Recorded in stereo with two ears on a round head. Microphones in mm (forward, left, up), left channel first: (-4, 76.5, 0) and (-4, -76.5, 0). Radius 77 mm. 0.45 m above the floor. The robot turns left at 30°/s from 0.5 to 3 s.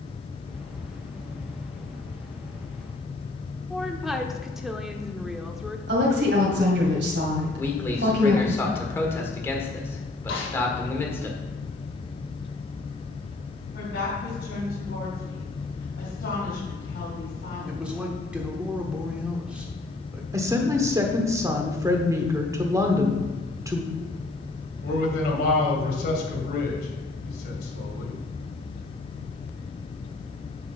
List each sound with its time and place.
3.7 s a woman speaking: centre (ahead or behind), 0.7 m
5.9 s a woman speaking: 65° right (ahead or behind), 2.5 m
7.6 s a man speaking: 15° left (ahead or behind), 1.5 m
10.3 s a snare drum: 85° left, 4.5 m
13.7 s a woman speaking: 70° left (ahead or behind), 4 m
17.7 s a man speaking: 5° right (ahead or behind), 1.0 m
20.3 s a woman speaking: 20° right (ahead or behind), 1.1 m
24.8 s a man speaking: 65° left (ahead or behind), 2.5 m